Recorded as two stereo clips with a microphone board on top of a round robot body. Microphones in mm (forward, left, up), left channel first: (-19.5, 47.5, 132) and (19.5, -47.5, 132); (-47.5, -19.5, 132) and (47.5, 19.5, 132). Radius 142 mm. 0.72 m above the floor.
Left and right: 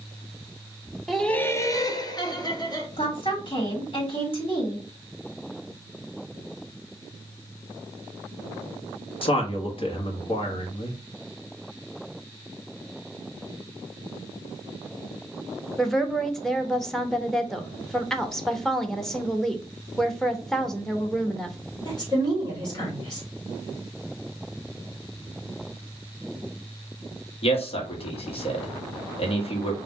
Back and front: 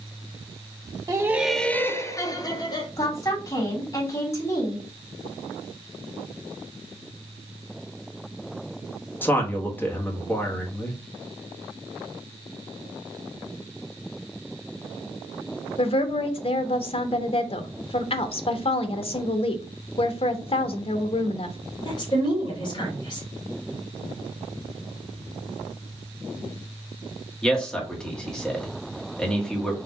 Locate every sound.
1.1 s laughter: 20° left, 1.0 m; by 2.9 s 160° left, 2.5 m
3.0 s a woman speaking: 150° left, 2.5 m
9.2 s a man speaking: 130° left, 1.6 m
15.8 s a woman speaking: 160° right, 1.0 m
21.9 s a woman speaking: 155° left, 2.5 m
27.4 s a man speaking: 120° left, 1.7 m